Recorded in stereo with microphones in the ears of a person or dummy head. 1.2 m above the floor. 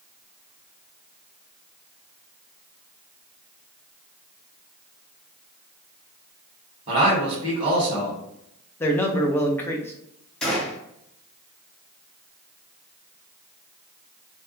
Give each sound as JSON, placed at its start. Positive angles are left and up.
{"t": 6.9, "sound": "a man speaking", "side_deg": -30, "distance_m": 1.7}
{"t": 8.8, "sound": "a man speaking", "side_deg": 15, "distance_m": 0.5}
{"t": 10.4, "sound": "a gunshot", "side_deg": 0, "distance_m": 0.7}